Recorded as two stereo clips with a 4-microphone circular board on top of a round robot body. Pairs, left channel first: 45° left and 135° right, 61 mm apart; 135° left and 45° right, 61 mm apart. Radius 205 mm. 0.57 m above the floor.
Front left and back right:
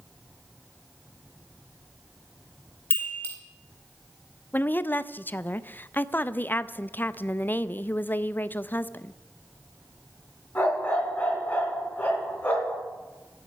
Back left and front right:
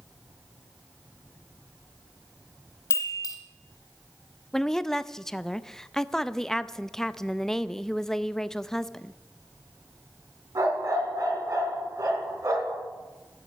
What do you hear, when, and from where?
2.9 s a chime: 100° left, 0.9 m
4.5 s a woman speaking: 60° left, 0.7 m
10.6 s a dog barking: 25° right, 3.5 m